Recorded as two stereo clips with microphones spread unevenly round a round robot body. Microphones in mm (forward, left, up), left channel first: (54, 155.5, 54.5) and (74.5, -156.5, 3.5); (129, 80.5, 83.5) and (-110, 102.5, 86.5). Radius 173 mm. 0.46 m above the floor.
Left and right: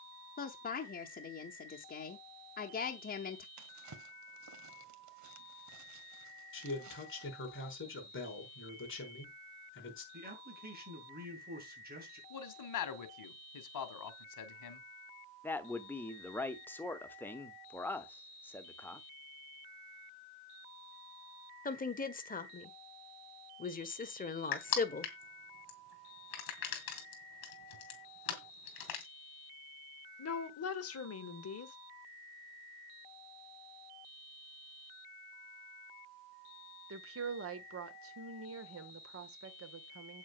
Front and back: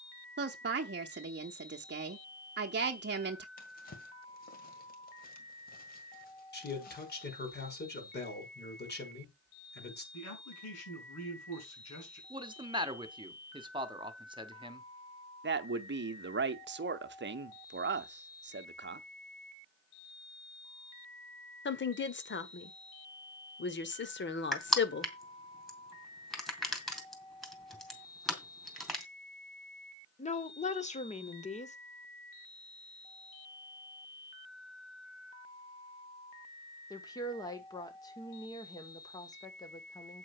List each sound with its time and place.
0.4 s a woman speaking: 155° left, 1.0 m
3.6 s a drawer: 60° right, 1.7 m
6.5 s a man speaking: 40° left, 5.5 m
10.1 s a man speaking: 25° right, 6 m
12.3 s a man speaking: 105° left, 2 m
15.4 s a man speaking: 175° right, 1.0 m
21.6 s a woman speaking: 25° left, 1.8 m
24.5 s crushing: 85° left, 4 m
30.2 s a woman speaking: 50° left, 2 m
36.9 s a woman speaking: 75° right, 1.8 m